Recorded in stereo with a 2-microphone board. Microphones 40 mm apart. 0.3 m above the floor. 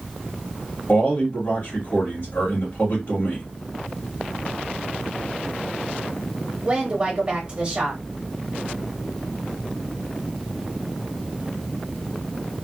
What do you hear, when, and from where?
0.9 s a man speaking: 45° left (ahead or behind), 1.4 m
6.6 s a woman speaking: 25° right (ahead or behind), 0.9 m